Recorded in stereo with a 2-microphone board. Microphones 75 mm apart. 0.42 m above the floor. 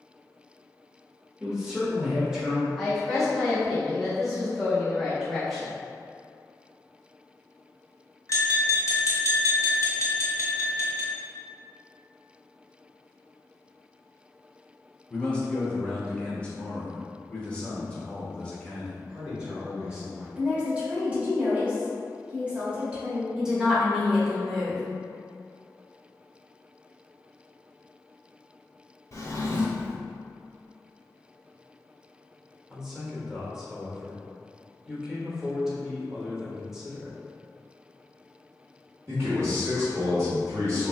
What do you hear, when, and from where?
1.4 s a man speaking: 10° right (ahead or behind), 1.1 m
2.8 s a woman speaking: 5° left (ahead or behind), 1.5 m
8.3 s tapping: 45° left (ahead or behind), 0.7 m
15.1 s a man speaking: 15° left (ahead or behind), 0.8 m
19.1 s a man speaking: 10° right (ahead or behind), 1.5 m
20.4 s a woman speaking: 15° right (ahead or behind), 1.2 m
23.4 s a woman speaking: 10° right (ahead or behind), 0.9 m
29.1 s a drawer: 45° left (ahead or behind), 0.6 m
32.7 s a man speaking: 5° right (ahead or behind), 0.8 m
39.1 s a man speaking: 30° right (ahead or behind), 1.0 m